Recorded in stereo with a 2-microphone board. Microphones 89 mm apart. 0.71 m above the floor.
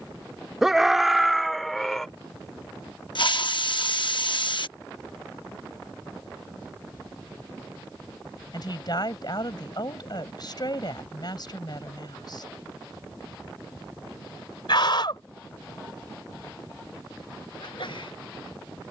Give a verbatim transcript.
And he dived out of the old oak straight at Master Meadow Mouse.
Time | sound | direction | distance
0.6 | a scream | 5° right (ahead or behind) | ?
3.1 | a hiss | 65° left (ahead or behind) | ?
8.5 | a woman speaking | 55° left (ahead or behind) | ?
14.7 | a scream | 60° left (ahead or behind) | ?
17.6 | a sneeze | 65° left (ahead or behind) | ?